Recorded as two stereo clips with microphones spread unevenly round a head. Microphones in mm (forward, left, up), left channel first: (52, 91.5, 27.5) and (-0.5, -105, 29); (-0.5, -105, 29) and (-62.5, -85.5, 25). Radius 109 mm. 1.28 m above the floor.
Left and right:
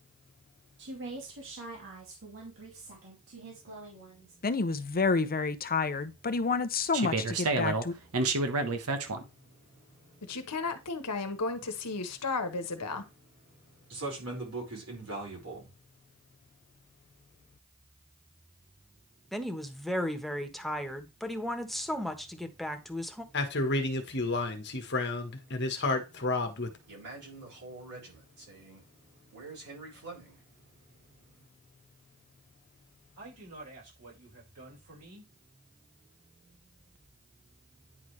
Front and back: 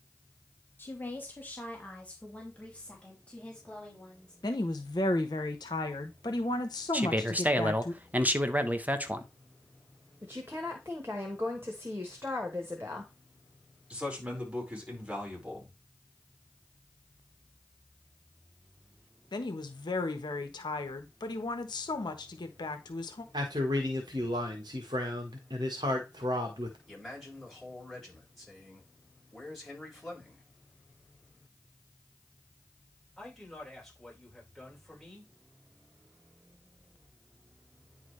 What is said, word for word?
She raised her shy eyes for one brief second to his glowing ones. Then he was very, very tired, but he wanted so she much to get back to... She bade her stay a little, to... and she would readily fetch one. But you cannot think I am going to see you starve, Isabel. To such men the book is invaluable. Then he was very, very tired, but he wanted so much to get back to his home. After reading a few lines, he frowned, and his heart throbbed with... Imagine the whole regiment saying, "Where's Henry Fleming?" I do not ask what you have done for me.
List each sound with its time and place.
0.8 s a woman speaking: 75° right, 1.5 m; by 4.3 s 95° right, 4 m
4.4 s a woman speaking: 30° left, 0.7 m
6.9 s a man speaking: 130° right, 1.1 m
10.2 s a woman speaking: 85° left, 1.2 m
13.9 s a man speaking: 125° right, 4.5 m
19.3 s a woman speaking: 15° right, 1.2 m
23.3 s a man speaking: 115° left, 1.2 m
26.9 s a man speaking: 105° right, 7.5 m
33.2 s a man speaking: 105° right, 5 m